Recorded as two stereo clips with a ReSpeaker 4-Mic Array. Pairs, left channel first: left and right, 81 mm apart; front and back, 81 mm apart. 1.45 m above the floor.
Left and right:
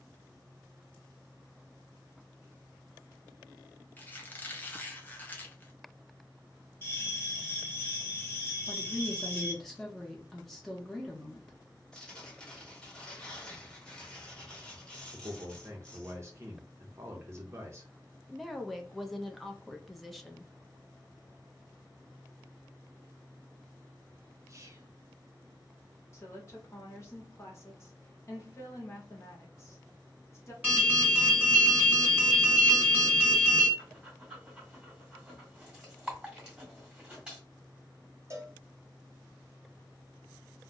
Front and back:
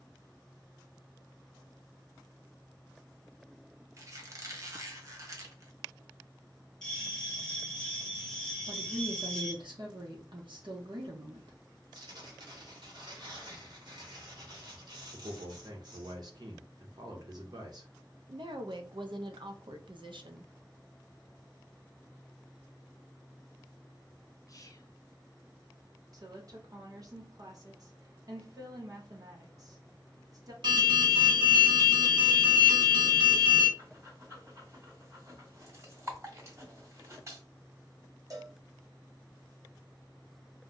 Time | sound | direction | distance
4.0 | a squeak | 150° left | 0.6 m
6.8 | a bell | 75° left | 0.9 m
8.7 | a woman speaking | straight behind | 0.8 m
11.9 | tearing paper | 170° left | 1.1 m
15.1 | a man speaking | 145° right | 0.6 m
18.3 | a woman speaking | straight behind | 0.5 m
24.5 | whispering | 40° right | 0.6 m
26.1 | a woman speaking | 145° left | 0.9 m
30.6 | an alarm | 165° right | 1.2 m
33.8 | breathing | 165° right | 1.5 m
38.3 | a cowbell | 145° right | 0.9 m